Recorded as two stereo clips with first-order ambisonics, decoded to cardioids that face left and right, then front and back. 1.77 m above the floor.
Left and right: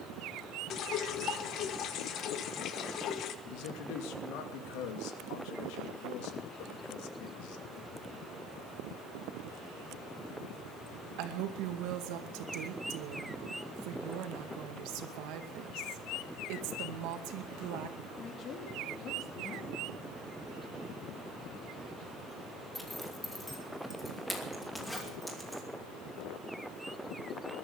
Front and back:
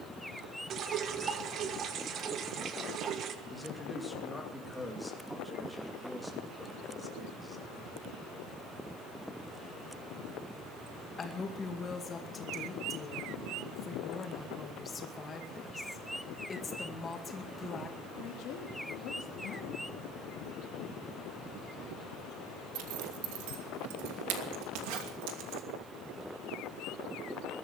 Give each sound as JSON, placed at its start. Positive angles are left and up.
{"t": 0.7, "sound": "dripping", "azimuth_deg": 130, "distance_m": 1.1}
{"t": 3.5, "sound": "a man speaking", "azimuth_deg": 85, "distance_m": 2.5}
{"t": 11.2, "sound": "a woman speaking", "azimuth_deg": -70, "distance_m": 2.0}
{"t": 18.2, "sound": "a woman speaking", "azimuth_deg": 40, "distance_m": 3.5}
{"t": 22.8, "sound": "a zipper", "azimuth_deg": 175, "distance_m": 2.5}